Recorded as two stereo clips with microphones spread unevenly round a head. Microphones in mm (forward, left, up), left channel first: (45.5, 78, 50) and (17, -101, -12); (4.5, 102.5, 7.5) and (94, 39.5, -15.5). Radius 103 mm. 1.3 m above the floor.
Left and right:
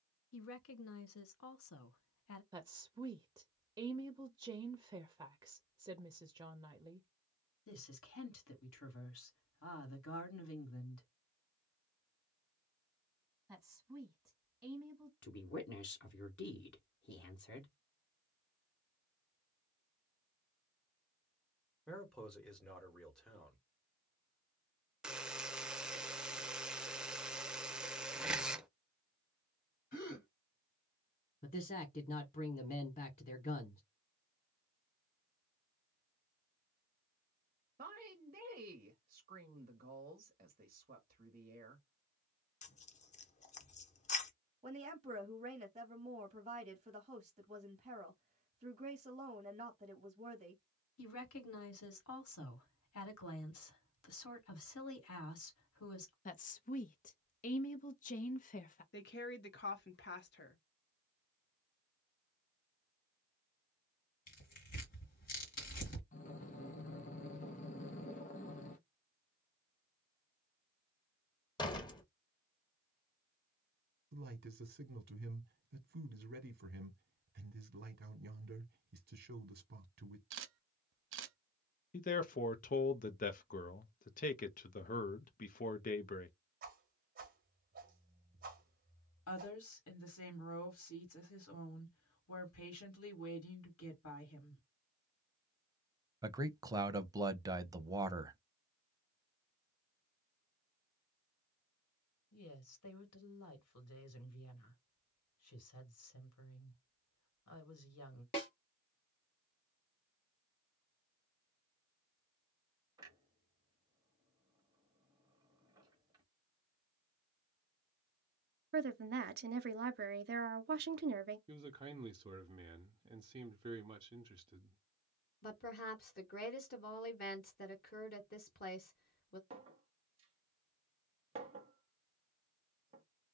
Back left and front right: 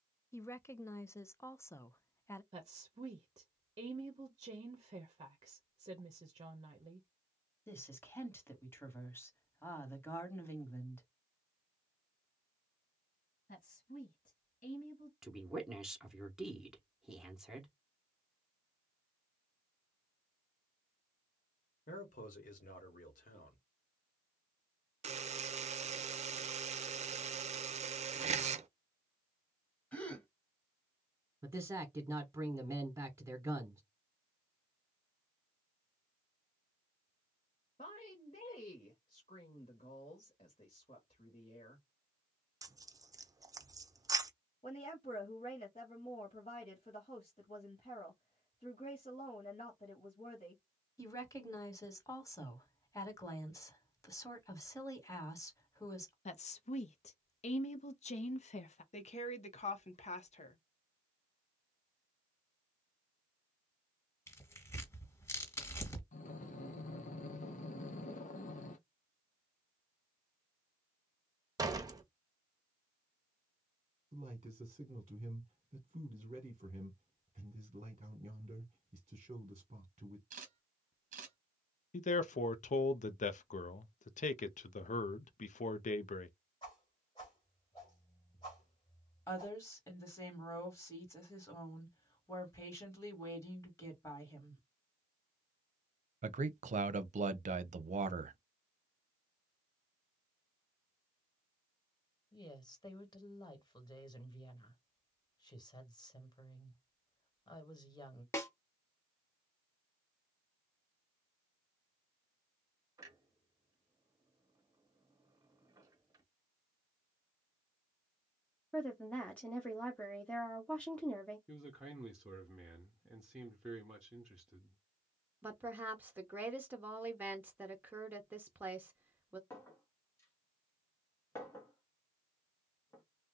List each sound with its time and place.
0.3 s a woman speaking: 75° left, 0.6 m
2.5 s a woman speaking: 50° right, 0.6 m
7.7 s a woman speaking: 75° left, 1.5 m
13.5 s a woman speaking: straight behind, 1.5 m
15.2 s a woman speaking: 50° left, 1.1 m
21.9 s a man speaking: 170° left, 1.1 m
25.0 s a buzzer: 5° right, 0.5 m
29.9 s a gasp: 75° left, 1.7 m
31.4 s a man speaking: 25° left, 1.3 m
37.8 s a woman speaking: 160° right, 0.9 m
42.6 s tearing paper: 25° left, 0.7 m
44.6 s a woman speaking: 155° right, 1.1 m
51.0 s a woman speaking: 80° left, 1.6 m
56.2 s a woman speaking: 140° left, 0.6 m
58.9 s a woman speaking: 125° left, 0.8 m
64.3 s tearing paper: 90° left, 1.9 m
66.1 s breathing: 140° left, 0.7 m
71.6 s a door slam: 25° left, 0.9 m
74.1 s a man speaking: 90° right, 1.0 m
80.3 s a camera shutter: 75° right, 0.7 m
81.9 s a man speaking: 140° left, 0.5 m
86.6 s a whoosh: 145° right, 0.9 m
89.3 s a woman speaking: 80° left, 1.5 m
96.2 s a man speaking: 20° right, 0.6 m
102.3 s a woman speaking: 90° left, 1.6 m
108.3 s a snare drum: 100° left, 1.1 m
113.0 s a clunk: 10° right, 1.1 m
118.7 s a woman speaking: 130° right, 0.6 m
121.5 s a man speaking: 105° right, 0.6 m
125.4 s a woman speaking: 40° left, 0.9 m
129.5 s a clink: 175° right, 0.7 m